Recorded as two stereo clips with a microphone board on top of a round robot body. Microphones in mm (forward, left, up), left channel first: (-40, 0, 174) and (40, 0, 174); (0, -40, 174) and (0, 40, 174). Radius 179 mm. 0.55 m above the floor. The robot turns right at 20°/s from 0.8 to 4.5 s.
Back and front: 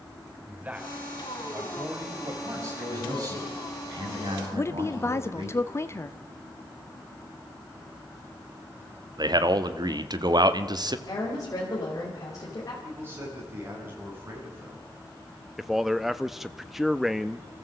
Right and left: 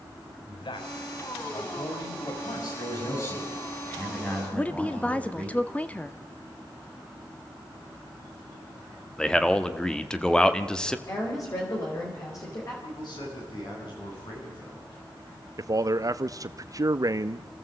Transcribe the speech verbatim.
Would it be advisable to acquaint her? They had all agreed to go out into Sip. Aramis read the letter and passed it to Athos. People said that the actors were afraid of them. If all their efforts to procure rain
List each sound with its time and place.
0.5 s a man speaking: 75° right, 4 m; by 2.3 s 45° right, 4 m
2.4 s a man speaking: 55° right, 7.5 m; by 5.5 s 15° right, 7.5 m
4.5 s a woman speaking: 155° right, 1.3 m
9.2 s a man speaking: 10° right, 1.4 m
11.1 s a woman speaking: 135° right, 4.5 m
12.8 s a man speaking: 60° right, 7.5 m
15.6 s a man speaking: 85° left, 0.7 m